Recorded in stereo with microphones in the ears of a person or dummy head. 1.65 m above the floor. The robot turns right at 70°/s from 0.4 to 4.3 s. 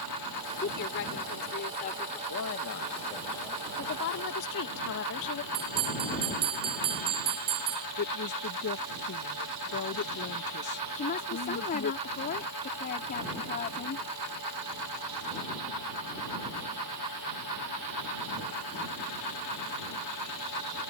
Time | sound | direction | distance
0.6 | a woman speaking | 50° left | ?
2.3 | a man speaking | 85° left | ?
3.8 | a woman speaking | 55° left | ?
5.5 | a bell | 30° right (ahead or behind) | ?
8.0 | a woman speaking | 65° left (ahead or behind) | ?
10.9 | a woman speaking | 45° left (ahead or behind) | ?